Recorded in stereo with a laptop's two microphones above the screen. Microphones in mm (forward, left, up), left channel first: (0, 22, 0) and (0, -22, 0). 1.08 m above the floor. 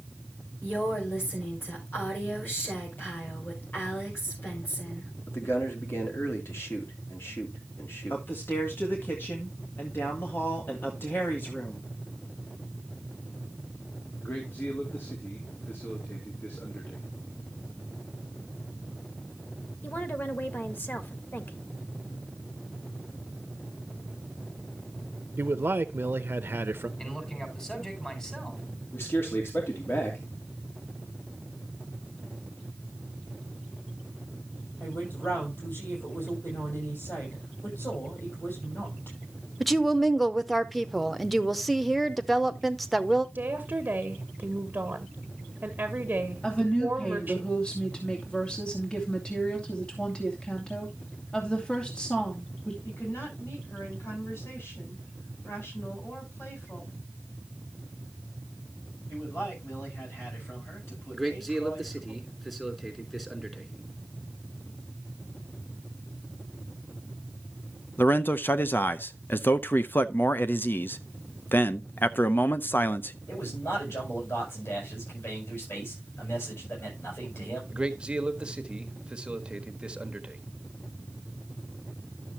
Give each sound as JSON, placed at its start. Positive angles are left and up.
{"t": 0.6, "sound": "a woman speaking", "side_deg": 65, "distance_m": 6.0}
{"t": 5.3, "sound": "a man speaking", "side_deg": 75, "distance_m": 2.5}
{"t": 8.1, "sound": "a man speaking", "side_deg": 60, "distance_m": 1.9}
{"t": 14.2, "sound": "a man speaking", "side_deg": 55, "distance_m": 2.5}
{"t": 19.8, "sound": "a woman speaking", "side_deg": 45, "distance_m": 1.0}
{"t": 25.4, "sound": "a man speaking", "side_deg": -65, "distance_m": 0.6}
{"t": 27.0, "sound": "a man speaking", "side_deg": 20, "distance_m": 6.0}
{"t": 28.9, "sound": "a man speaking", "side_deg": 70, "distance_m": 2.5}
{"t": 34.8, "sound": "a woman speaking", "side_deg": 55, "distance_m": 6.5}
{"t": 39.6, "sound": "a woman speaking", "side_deg": 0, "distance_m": 0.6}
{"t": 43.4, "sound": "a woman speaking", "side_deg": -40, "distance_m": 1.4}
{"t": 46.4, "sound": "a woman speaking", "side_deg": 25, "distance_m": 2.5}
{"t": 52.8, "sound": "a woman speaking", "side_deg": 80, "distance_m": 7.5}
{"t": 59.1, "sound": "a man speaking", "side_deg": 80, "distance_m": 8.5}
{"t": 61.1, "sound": "a man speaking", "side_deg": 5, "distance_m": 3.5}
{"t": 68.0, "sound": "a man speaking", "side_deg": 55, "distance_m": 0.6}
{"t": 73.3, "sound": "a man speaking", "side_deg": 75, "distance_m": 7.5}
{"t": 77.7, "sound": "a man speaking", "side_deg": -20, "distance_m": 1.5}